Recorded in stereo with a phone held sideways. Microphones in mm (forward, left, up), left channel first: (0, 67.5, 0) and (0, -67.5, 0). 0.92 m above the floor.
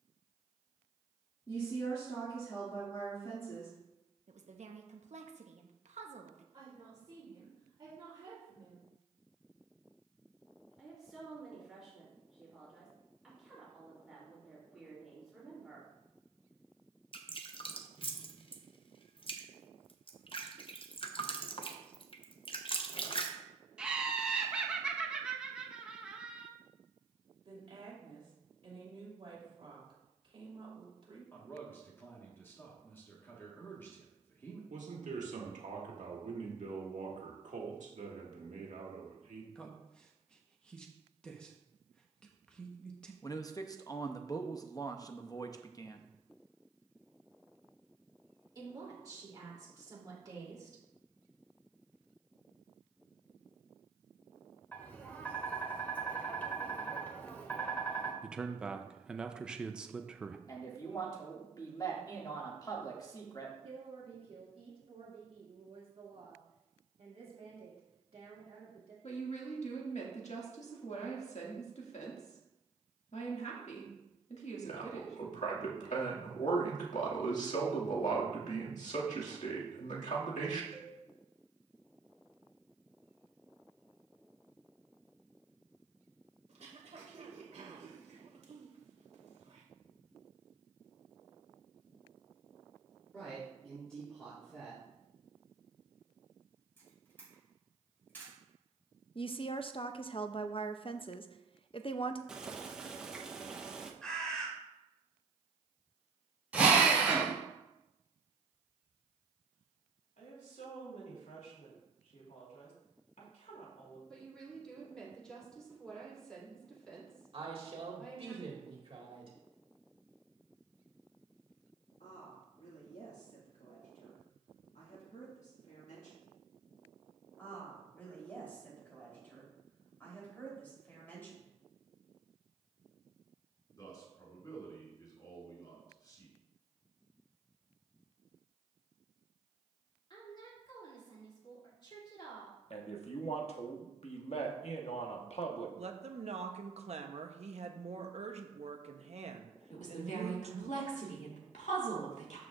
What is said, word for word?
You see, our stock is held by wire fences. It was the very complexity and puzzle of it. I have not seen him. I have not heard from him. I have so many freshmen, she apologized. I cannot all of them with their weird names remember. Then Agnes, in a new white frock, came up with three. On Ruggs declining to stop, Mister Cutter urged him. He wasn't there some talk about Whitney Bell Walker cults that had been made out of eight? God, he's dead. Completely dead. When it was fixed on, the boat was launched and the voyage began. In what? She asked, somewhat dazed. He turned back, and after she had slipped her... And if you want to be let in on a public secret... Kill or be killed, eat or be eaten was the law. And this mandate, down out of the... De- but you really do admit the justice of what I have said in his defense? I am happy that he is acquitted. Now, a private pen or ink bottle is seldom allowed to be in such a state, and the combination... Right, in deep hot fat. You see, our stock is held by wire fences. If they want to... I have so many freshmen, she apologized. I cannot all of... But you really do admit the justice of what I have said in his defense? I shall I beat him, he cried. Ah, really, yes, said the coadjutor. I have heard this affair mentioned. Ah, really, yes, said the coadjutor. I have heard this affair mentioned. Thus, probability is all we ought to seek. I'm not going to Sunday school or church at all. And if you want to be let in on a public... Let them knock and clamor. He had more urgent work in hand. It was the very complexity and puzzle of the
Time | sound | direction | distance
1.5 | a woman speaking | 30° left (ahead or behind) | 2 m
4.3 | a woman speaking | 65° right (ahead or behind) | 1.0 m
6.5 | a woman speaking | 40° right (ahead or behind) | 3 m
10.8 | a woman speaking | 5° right (ahead or behind) | 3 m
17.1 | dripping | 45° left (ahead or behind) | 0.7 m
23.8 | laughter | 5° right (ahead or behind) | 1.0 m
27.4 | a woman speaking | 45° right (ahead or behind) | 3.5 m
31.3 | a man speaking | 15° left (ahead or behind) | 1.5 m
34.7 | a man speaking | 75° right (ahead or behind) | 1.8 m
39.5 | a man speaking | 10° left (ahead or behind) | 0.9 m
43.2 | a man speaking | 30° left (ahead or behind) | 0.6 m
48.5 | a woman speaking | 30° right (ahead or behind) | 3 m
54.7 | tapping | 15° left (ahead or behind) | 1.3 m
58.2 | a man speaking | 5° right (ahead or behind) | 0.5 m
60.5 | a man speaking | 30° left (ahead or behind) | 1.7 m
63.6 | a woman speaking | 40° right (ahead or behind) | 1.7 m
69.0 | a woman speaking | 65° left (ahead or behind) | 1.7 m
74.7 | a man speaking | 70° left (ahead or behind) | 1.9 m
80.7 | a cowbell | 50° left (ahead or behind) | 3 m
86.5 | throat clearing | 60° right (ahead or behind) | 1.4 m
93.1 | a man speaking | 5° left (ahead or behind) | 3 m
96.8 | a camera shutter | 15° left (ahead or behind) | 4 m
99.2 | a woman speaking | 45° left (ahead or behind) | 0.5 m
102.3 | boiling | 5° right (ahead or behind) | 0.8 m
104.0 | a bird | 5° left (ahead or behind) | 1.9 m
106.5 | a drill | 10° right (ahead or behind) | 2.5 m
110.2 | a woman speaking | 80° left | 2.5 m
114.1 | a woman speaking | 5° left (ahead or behind) | 3 m
117.3 | a woman speaking | 45° right (ahead or behind) | 2.0 m
122.0 | a woman speaking | 70° left (ahead or behind) | 1.7 m
127.4 | a woman speaking | 15° left (ahead or behind) | 3.5 m
133.8 | a man speaking | 30° left (ahead or behind) | 3.5 m
140.1 | a woman speaking | 35° left (ahead or behind) | 2.5 m
142.7 | a man speaking | 55° left (ahead or behind) | 1.1 m
145.8 | a woman speaking | 60° right (ahead or behind) | 0.8 m
149.7 | a woman speaking | 70° left (ahead or behind) | 1.9 m